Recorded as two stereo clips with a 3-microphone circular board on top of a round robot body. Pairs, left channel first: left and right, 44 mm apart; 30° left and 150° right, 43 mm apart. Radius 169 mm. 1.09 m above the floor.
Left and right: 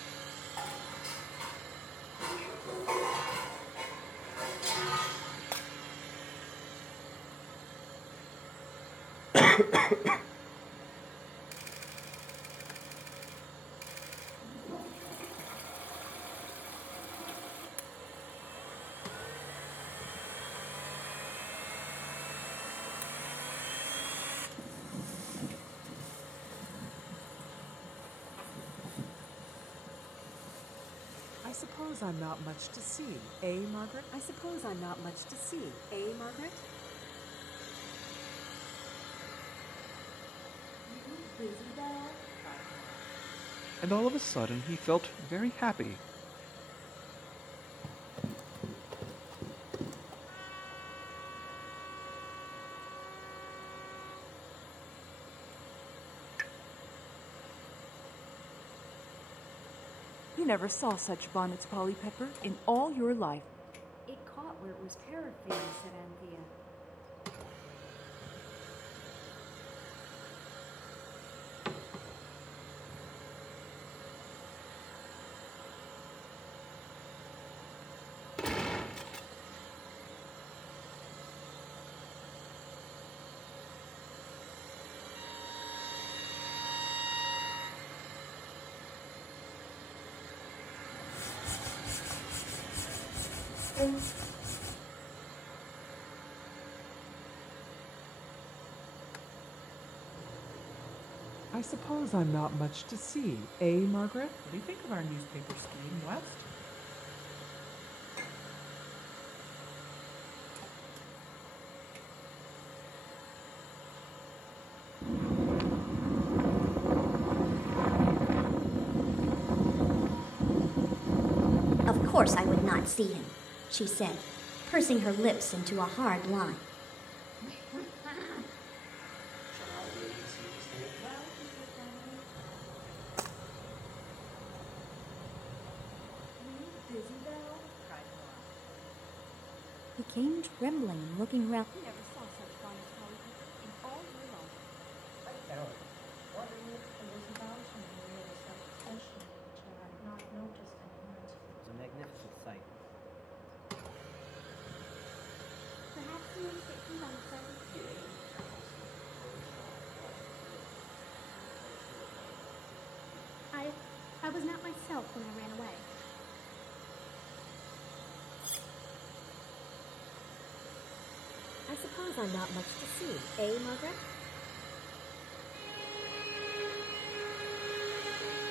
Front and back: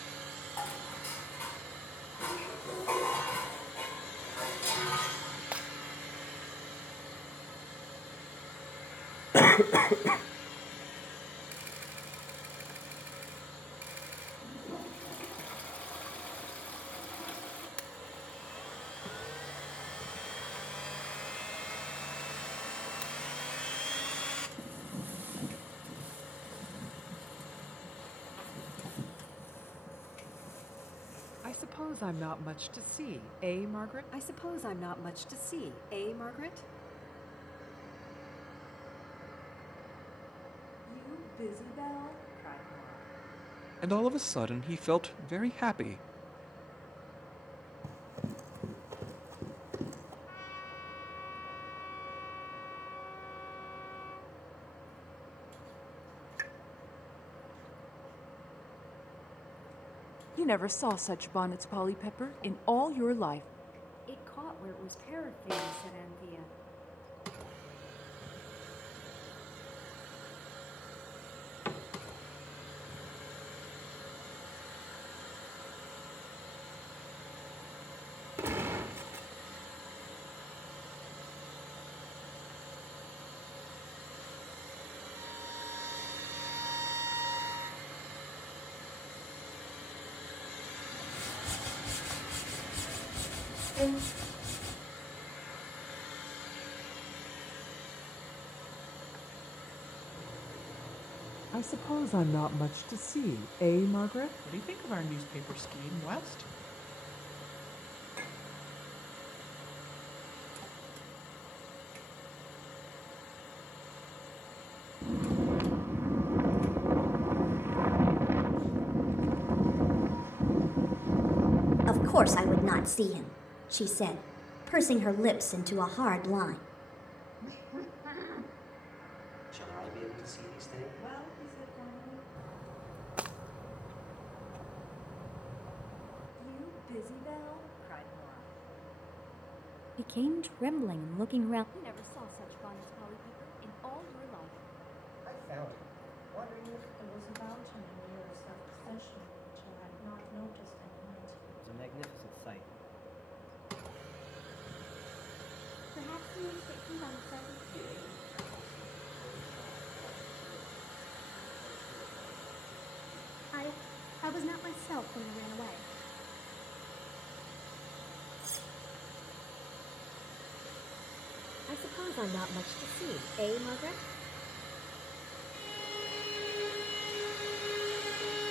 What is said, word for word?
I suppose I'm not much to see, eh, Margaret? I suppose I'm not much to see, eh, Margaret? You busy, Belle? And all of a sudden, he felt very happy. You never saw such bonnets, Polly Pepper, in all your life. It caught where it was paraffin, said Anthea. I suppose I'm not much to see, eh, Margaret? What do you think of our newspaper scheme, West? Of course I would not see him, she said, pursing her lips into a hard line. He came trembling and looking round. You never saw such bonnets, Polly Pepper, in all your life. I found it. Wondering if it was about him and real self-extension, which I had not noticed at once. It was a magnificent sight. Perhaps you were sitting on some viewing. I, I was not myself when I ran away. I suppose I'm not much to see, eh, Margaret?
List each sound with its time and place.
0.6 s dishes clattering: 15° right, 8 m
5.5 s breaking glass: 95° right, 0.5 m
9.3 s a cough: 20° left, 0.8 m
11.5 s a camera shutter: 105° right, 6.5 m
14.4 s a toilet flushing: 30° right, 4 m
17.8 s a blender: 40° right, 1.8 m
24.6 s footsteps: 110° right, 2.5 m; by 31.6 s 10° left, 3 m
31.4 s a woman speaking: 90° right, 0.7 m
34.1 s a woman speaking: 70° left, 1.2 m
40.9 s a woman speaking: 45° left, 3.5 m
43.8 s a man speaking: 140° left, 0.7 m
47.8 s running footsteps: 150° right, 2.0 m; by 50.2 s 120° right, 2.5 m
50.3 s a trumpet: 30° left, 3 m
56.4 s a pop: 165° right, 0.9 m
60.4 s a woman speaking: 55° left, 0.6 m
64.1 s a woman speaking: 25° right, 2.5 m
65.5 s a snare drum: 65° right, 1.1 m
71.7 s a cupboard door: 10° right, 1.5 m
78.4 s a gunshot: straight behind, 0.8 m
85.2 s a violin: 145° right, 0.6 m
90.9 s a whoosh: 55° left, 1.5 m
93.8 s a violin: 120° left, 0.7 m
100.1 s boiling: 50° left, 5 m
101.5 s a woman speaking: 10° left, 0.8 m
104.5 s a woman speaking: 45° right, 1.4 m
108.2 s a clink: 110° right, 1.8 m
115.0 s snoring: 120° right, 0.9 m
121.9 s a woman speaking: 15° left, 2.5 m
127.4 s laughter: 160° right, 1.3 m
129.5 s a man speaking: 65° right, 9 m
131.0 s a woman speaking: 10° left, 7.5 m
132.4 s a splash: 90° right, 0.5 m
136.4 s a woman speaking: straight ahead, 3.5 m
140.0 s a woman speaking: 115° right, 1.1 m
141.7 s a woman speaking: 25° right, 1.4 m
145.2 s a man speaking: 120° right, 7 m
147.0 s a woman speaking: 25° left, 8 m
151.5 s a man speaking: 25° right, 2.5 m
155.9 s a woman speaking: 20° right, 3 m
157.7 s a man speaking: straight ahead, 8.5 m
163.5 s a woman speaking: 30° left, 2 m
168.4 s cutlery clinking: 145° right, 2.5 m
171.7 s a woman speaking: 140° left, 0.8 m
175.5 s a violin: 30° right, 6 m